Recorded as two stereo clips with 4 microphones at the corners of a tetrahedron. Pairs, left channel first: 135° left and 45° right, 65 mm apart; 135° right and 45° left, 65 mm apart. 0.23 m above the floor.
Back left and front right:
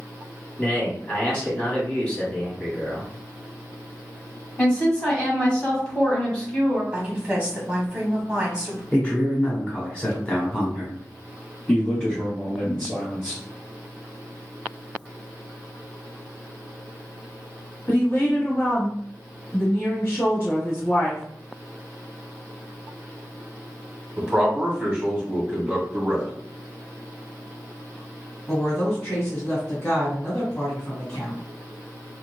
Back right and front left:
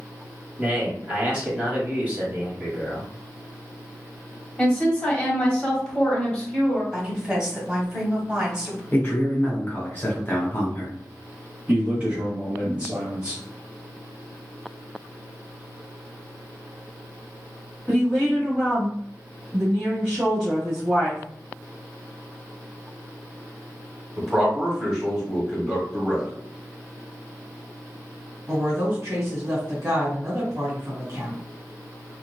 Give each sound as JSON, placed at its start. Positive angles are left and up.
{"t": 0.6, "sound": "a man speaking", "azimuth_deg": 80, "distance_m": 1.4}
{"t": 4.6, "sound": "a woman speaking", "azimuth_deg": 175, "distance_m": 1.1}
{"t": 6.9, "sound": "a woman speaking", "azimuth_deg": -15, "distance_m": 1.3}
{"t": 8.9, "sound": "a man speaking", "azimuth_deg": -170, "distance_m": 1.5}
{"t": 11.7, "sound": "a man speaking", "azimuth_deg": 80, "distance_m": 1.1}
{"t": 17.9, "sound": "a woman speaking", "azimuth_deg": 130, "distance_m": 1.2}
{"t": 24.2, "sound": "a man speaking", "azimuth_deg": -15, "distance_m": 1.3}
{"t": 28.5, "sound": "a woman speaking", "azimuth_deg": 70, "distance_m": 1.9}